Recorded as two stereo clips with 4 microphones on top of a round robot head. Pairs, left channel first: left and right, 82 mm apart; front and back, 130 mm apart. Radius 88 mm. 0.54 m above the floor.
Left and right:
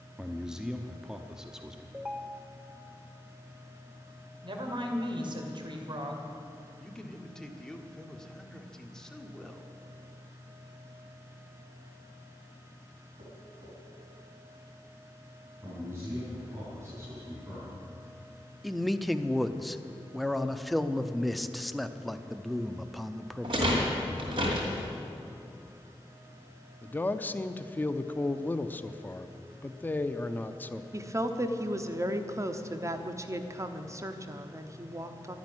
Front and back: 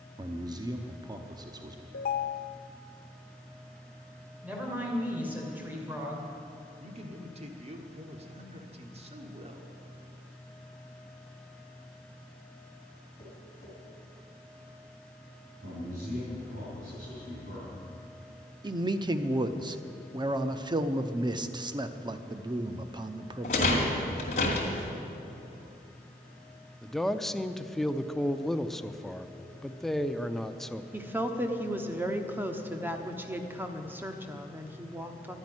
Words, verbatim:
My museum hypothesis was... Never mind me, said the tree frog. You can imitate the old fellow's handwriting so well. My museum hypothesis was confirmed. In meeting woods, whereon a film of mist slept like the bloom upon the purple. The dogs seem to feel the cold little so far, but they are not so. He felt that he was very close to that which he had come in search of, and he walked on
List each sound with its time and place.
0.2 s a man speaking: 165° right, 1.0 m
1.9 s a ringtone: 10° right, 0.7 m
4.4 s a woman speaking: 105° right, 2.5 m
6.8 s a man speaking: 170° left, 1.7 m
13.2 s tapping: 70° right, 4.5 m
15.6 s a man speaking: 145° right, 5.5 m
18.6 s a man speaking: straight behind, 0.8 m
23.4 s a rattle: 50° right, 2 m
26.8 s a man speaking: 80° left, 0.6 m
30.9 s a woman speaking: 115° right, 1.1 m